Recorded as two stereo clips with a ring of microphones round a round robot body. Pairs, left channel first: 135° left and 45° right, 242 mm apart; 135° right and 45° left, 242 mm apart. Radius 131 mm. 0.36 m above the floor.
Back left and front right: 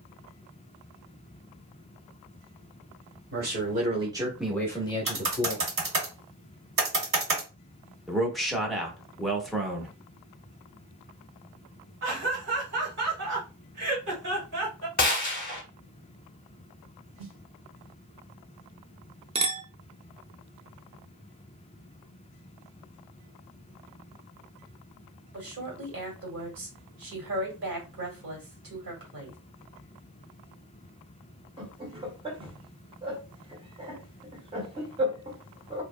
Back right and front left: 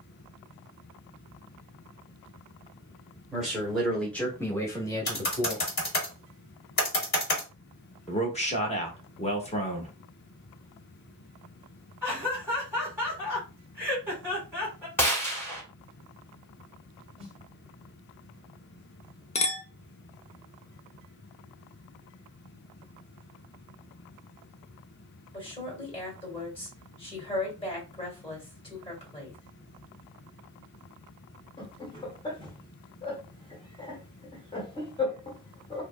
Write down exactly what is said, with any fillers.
Mercer literally jerked me away from the edge of the pool. The rope shot out, well thrown. But shortly afterwards, she hurried back breathless to her place.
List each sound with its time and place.
3.3 s a man speaking: 40° right, 1.2 m; by 5.7 s 160° left, 1.3 m
5.1 s typing on a keyboard: 90° right, 1.7 m
8.1 s a man speaking: 135° right, 0.8 m
12.0 s laughter: 50° right, 1.9 m
15.0 s a gunshot: 150° left, 1.3 m
17.2 s a snare drum: 40° right, 1.2 m
19.4 s a clink: 95° right, 0.6 m
25.3 s a woman speaking: 70° right, 1.9 m
31.6 s laughter: 90° right, 1.0 m